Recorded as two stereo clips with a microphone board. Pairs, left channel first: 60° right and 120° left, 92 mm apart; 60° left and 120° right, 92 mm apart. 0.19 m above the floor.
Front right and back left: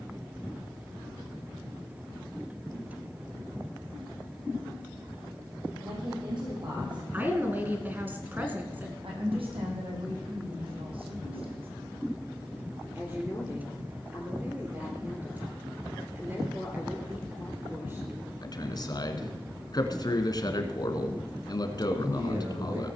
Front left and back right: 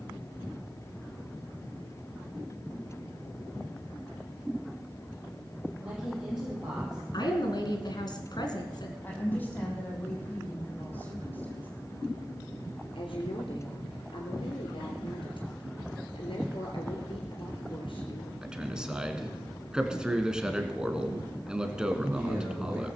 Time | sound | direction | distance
5.8 | a woman speaking | 160° left | 7 m
7.1 | a woman speaking | 55° left | 2.5 m
9.0 | a woman speaking | 130° left | 7 m
12.9 | a woman speaking | 50° left | 3 m
18.4 | a man speaking | 40° right | 2.0 m
21.9 | a man speaking | straight behind | 7 m